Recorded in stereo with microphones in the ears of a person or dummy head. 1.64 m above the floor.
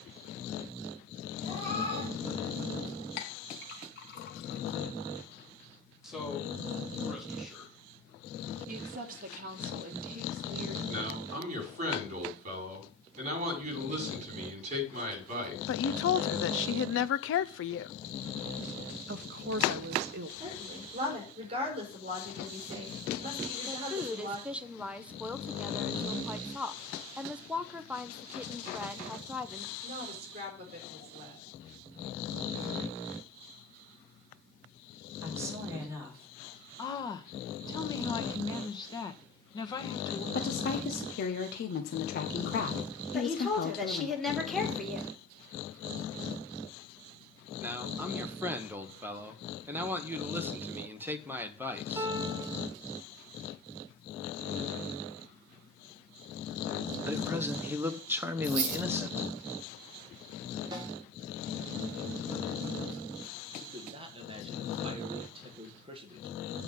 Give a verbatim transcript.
So, rest assured. He accepts the counsel and takes Lear. Now, I'm your friend, old fellow, and I want you to listen to me and take my advice. But you told her that she had never cared for you. Of course I was ill. Certainly. Love it, regardless of logic, as you say. The food is fish and rice boiled together until quite soft, and Miss Walker finds the kitten's bread has thriving. Not a scrap of it was left. I'm sorry enough. Ah, tell me how I can manage that. Now if I have to... But despite his superior attainments in the tracking craft... But you told her that she had never cared for you. Now, I'm your friend, old fellow, and I want you to listen to me and take my advice. At present, he looked charmingly innocent. You could not imagine a higher tempered personage.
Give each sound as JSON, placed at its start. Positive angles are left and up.
{"t": 1.4, "sound": "a cat meowing", "side_deg": -30, "distance_m": 5.0}
{"t": 3.2, "sound": "a clink", "side_deg": 70, "distance_m": 2.5}
{"t": 6.0, "sound": "a man speaking", "side_deg": 0, "distance_m": 4.5}
{"t": 8.7, "sound": "a woman speaking", "side_deg": -50, "distance_m": 1.7}
{"t": 10.9, "sound": "a man speaking", "side_deg": -40, "distance_m": 6.0}
{"t": 15.7, "sound": "a woman speaking", "side_deg": 80, "distance_m": 0.8}
{"t": 19.1, "sound": "a woman speaking", "side_deg": -50, "distance_m": 0.7}
{"t": 20.4, "sound": "a woman speaking", "side_deg": -30, "distance_m": 4.5}
{"t": 23.7, "sound": "a woman speaking", "side_deg": 0, "distance_m": 0.7}
{"t": 29.8, "sound": "a woman speaking", "side_deg": -35, "distance_m": 5.0}
{"t": 35.2, "sound": "a woman speaking", "side_deg": -15, "distance_m": 4.5}
{"t": 36.8, "sound": "a woman speaking", "side_deg": 20, "distance_m": 1.0}
{"t": 40.4, "sound": "a woman speaking", "side_deg": 60, "distance_m": 1.3}
{"t": 43.1, "sound": "a woman speaking", "side_deg": 5, "distance_m": 3.5}
{"t": 47.6, "sound": "a man speaking", "side_deg": -5, "distance_m": 1.3}
{"t": 52.0, "sound": "a piano", "side_deg": -15, "distance_m": 2.0}
{"t": 57.1, "sound": "a man speaking", "side_deg": -15, "distance_m": 0.9}
{"t": 58.4, "sound": "a dropped coin", "side_deg": -40, "distance_m": 5.0}
{"t": 60.7, "sound": "a snare drum", "side_deg": -20, "distance_m": 5.0}
{"t": 63.6, "sound": "a man speaking", "side_deg": -30, "distance_m": 1.5}